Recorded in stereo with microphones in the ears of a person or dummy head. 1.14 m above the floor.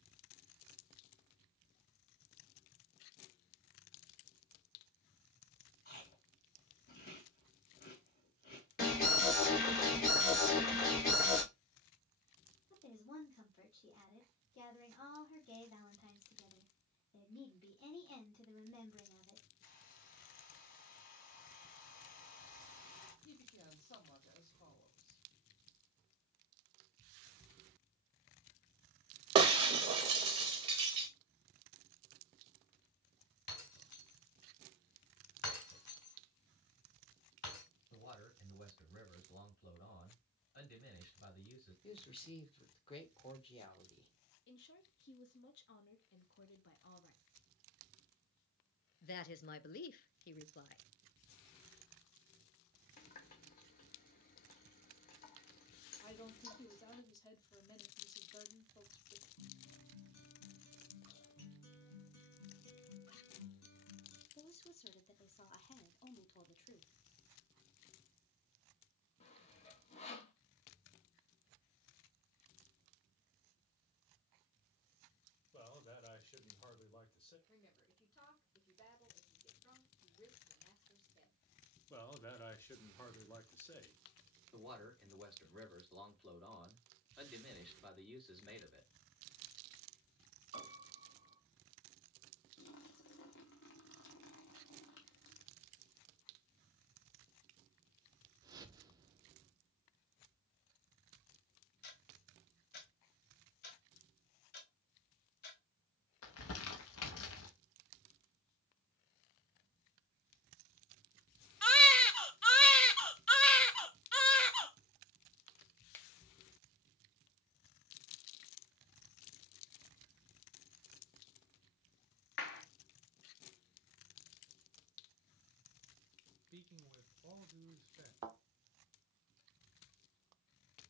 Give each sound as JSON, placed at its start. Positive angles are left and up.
{"t": 5.8, "sound": "chewing", "side_deg": 55, "distance_m": 2.5}
{"t": 8.8, "sound": "an alarm", "side_deg": 40, "distance_m": 2.5}
{"t": 12.7, "sound": "a woman speaking", "side_deg": 50, "distance_m": 2.0}
{"t": 19.6, "sound": "a hair dryer", "side_deg": 40, "distance_m": 0.8}
{"t": 23.2, "sound": "a woman speaking", "side_deg": 45, "distance_m": 2.0}
{"t": 29.4, "sound": "breaking glass", "side_deg": -30, "distance_m": 0.6}
{"t": 33.5, "sound": "breaking glass", "side_deg": 50, "distance_m": 3.5}
{"t": 37.9, "sound": "a man speaking", "side_deg": 45, "distance_m": 3.0}
{"t": 41.8, "sound": "a man speaking", "side_deg": 25, "distance_m": 1.1}
{"t": 44.5, "sound": "a woman speaking", "side_deg": 50, "distance_m": 0.7}
{"t": 49.0, "sound": "a woman speaking", "side_deg": 50, "distance_m": 0.6}
{"t": 53.0, "sound": "a running tap", "side_deg": 40, "distance_m": 0.8}
{"t": 56.0, "sound": "a woman speaking", "side_deg": 20, "distance_m": 0.7}
{"t": 59.4, "sound": "a guitar", "side_deg": 50, "distance_m": 3.5}
{"t": 64.3, "sound": "a woman speaking", "side_deg": 25, "distance_m": 0.7}
{"t": 69.2, "sound": "sawing", "side_deg": 30, "distance_m": 0.6}
{"t": 75.5, "sound": "a man speaking", "side_deg": 25, "distance_m": 1.6}
{"t": 77.5, "sound": "a woman speaking", "side_deg": 15, "distance_m": 3.0}
{"t": 81.9, "sound": "a man speaking", "side_deg": 15, "distance_m": 1.0}
{"t": 84.5, "sound": "a man speaking", "side_deg": 0, "distance_m": 2.0}
{"t": 90.5, "sound": "a piano", "side_deg": -35, "distance_m": 1.9}
{"t": 92.6, "sound": "a splash", "side_deg": 50, "distance_m": 0.9}
{"t": 98.4, "sound": "a whoosh", "side_deg": -20, "distance_m": 0.6}
{"t": 101.8, "sound": "ticking", "side_deg": 50, "distance_m": 0.9}
{"t": 106.2, "sound": "crumpling", "side_deg": 75, "distance_m": 0.9}
{"t": 111.6, "sound": "a baby crying", "side_deg": 5, "distance_m": 0.6}
{"t": 115.9, "sound": "a finger snap", "side_deg": 10, "distance_m": 0.8}
{"t": 122.4, "sound": "a clap", "side_deg": 50, "distance_m": 0.9}
{"t": 126.5, "sound": "a man speaking", "side_deg": -55, "distance_m": 0.7}
{"t": 128.2, "sound": "a thud", "side_deg": -25, "distance_m": 0.6}